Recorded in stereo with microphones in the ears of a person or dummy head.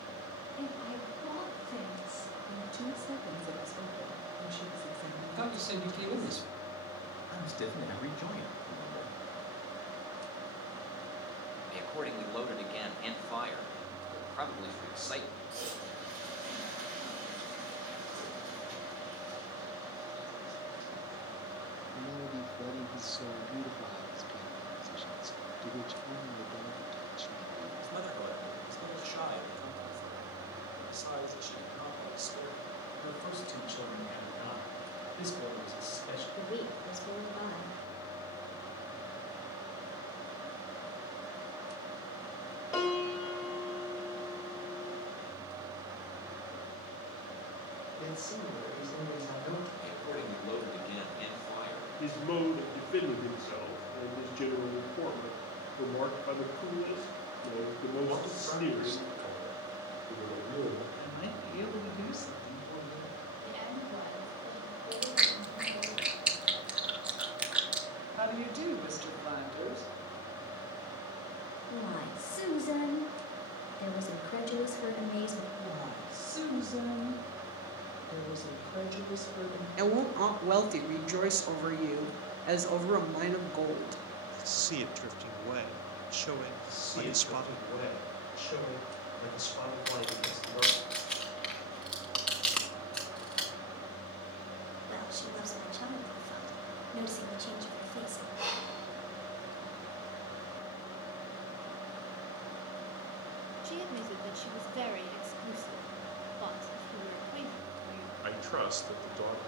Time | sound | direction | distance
0.6 | a woman speaking | 25° left (ahead or behind) | 3 m
2.5 | a woman speaking | 25° right (ahead or behind) | 0.5 m
5.3 | a man speaking | 35° right (ahead or behind) | 2.5 m
7.3 | a man speaking | 65° left (ahead or behind) | 1.1 m
11.7 | a man speaking | centre (ahead or behind) | 0.9 m
15.5 | a toilet flushing | 40° right (ahead or behind) | 3.5 m
21.9 | a man speaking | centre (ahead or behind) | 0.7 m
27.8 | a man speaking | 75° right (ahead or behind) | 1.4 m
33.0 | a man speaking | 65° left (ahead or behind) | 2 m
36.4 | a woman speaking | 30° left (ahead or behind) | 1.0 m
42.7 | a piano | 10° left (ahead or behind) | 1.5 m
47.9 | a man speaking | 30° left (ahead or behind) | 1.7 m
49.8 | a man speaking | 60° left (ahead or behind) | 1.1 m
52.0 | a man speaking | 40° left (ahead or behind) | 1.0 m
58.1 | a man speaking | 40° right (ahead or behind) | 1.9 m
60.9 | a woman speaking | 55° left (ahead or behind) | 1.7 m
63.4 | a woman speaking | 35° right (ahead or behind) | 3 m
64.9 | chewing | centre (ahead or behind) | 0.8 m
68.2 | a woman speaking | 35° right (ahead or behind) | 0.9 m
71.7 | a woman speaking | 45° left (ahead or behind) | 0.8 m
75.5 | a woman speaking | 20° right (ahead or behind) | 2.5 m
79.8 | a woman speaking | 50° right (ahead or behind) | 0.6 m
84.3 | a man speaking | 75° right (ahead or behind) | 0.5 m
86.6 | a man speaking | 65° left (ahead or behind) | 1.8 m
89.8 | a crack | 5° left (ahead or behind) | 0.8 m
94.9 | a woman speaking | 40° right (ahead or behind) | 2.5 m
98.3 | breathing | 5° right (ahead or behind) | 3 m
103.6 | a woman speaking | 40° right (ahead or behind) | 0.6 m
108.2 | a man speaking | 75° right (ahead or behind) | 0.9 m